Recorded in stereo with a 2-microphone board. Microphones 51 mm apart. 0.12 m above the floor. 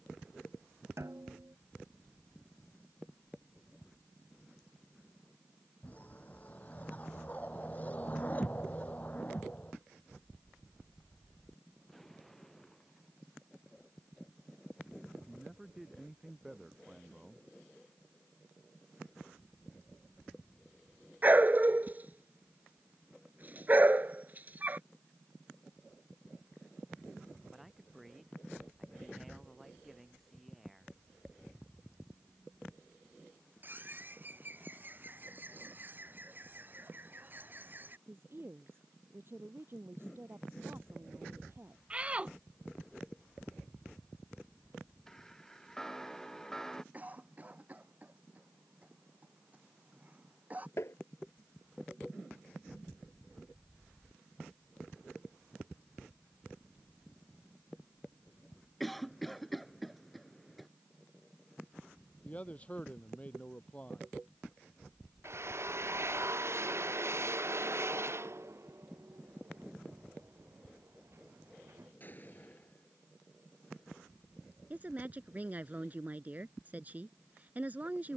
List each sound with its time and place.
1.0 s a snare drum: 60° right (ahead or behind)
5.8 s a whoosh: 30° left (ahead or behind)
11.8 s an explosion: 5° left (ahead or behind)
15.3 s a man speaking: 5° right (ahead or behind)
21.2 s a dog barking: 35° right (ahead or behind)
27.5 s a man speaking: 5° right (ahead or behind)
33.6 s a bird: 40° right (ahead or behind)
38.1 s a woman speaking: 50° right (ahead or behind)
41.9 s a shout: 25° right (ahead or behind)
45.1 s a chime: 10° left (ahead or behind)
46.9 s a cough: 30° right (ahead or behind)
50.8 s tapping: 65° left (ahead or behind)
58.8 s a cough: 5° left (ahead or behind)
62.2 s a man speaking: 30° left (ahead or behind)
65.2 s a drill: 55° right (ahead or behind)
72.0 s an explosion: 35° left (ahead or behind)
74.7 s a woman speaking: 35° right (ahead or behind)